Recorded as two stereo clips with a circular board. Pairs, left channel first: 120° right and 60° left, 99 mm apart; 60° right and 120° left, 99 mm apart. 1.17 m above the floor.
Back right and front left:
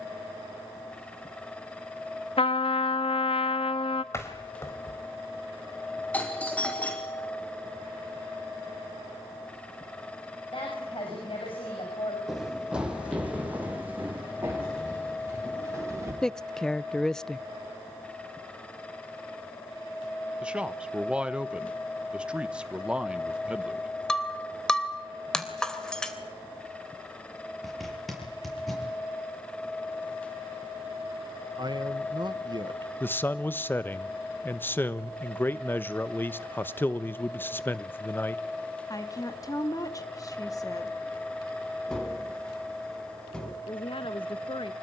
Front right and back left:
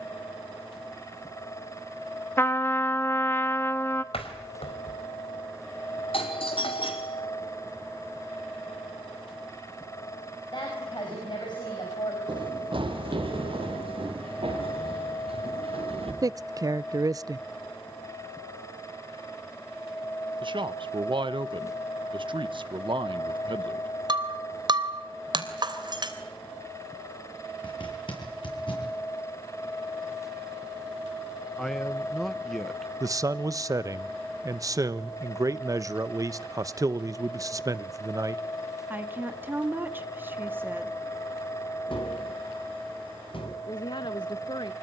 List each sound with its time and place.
2.4 s a trumpet: 125° right, 1.1 m
4.1 s a door slam: 60° right, 4 m
6.1 s a doorbell: 45° right, 4 m
10.5 s a woman speaking: 95° right, 6.5 m
12.3 s running footsteps: 145° left, 3.5 m; by 16.1 s 120° left, 8.5 m
16.2 s a man speaking: 160° left, 0.5 m
20.4 s a man speaking: 140° left, 1.4 m
24.1 s breaking glass: 155° left, 3 m
27.6 s a zipper: 30° right, 8 m
31.6 s a man speaking: 25° left, 1.2 m
33.0 s a man speaking: 170° left, 1.0 m
38.9 s a woman speaking: 170° right, 2 m
41.9 s tapping: 40° right, 3.5 m
43.7 s a woman speaking: 95° right, 0.8 m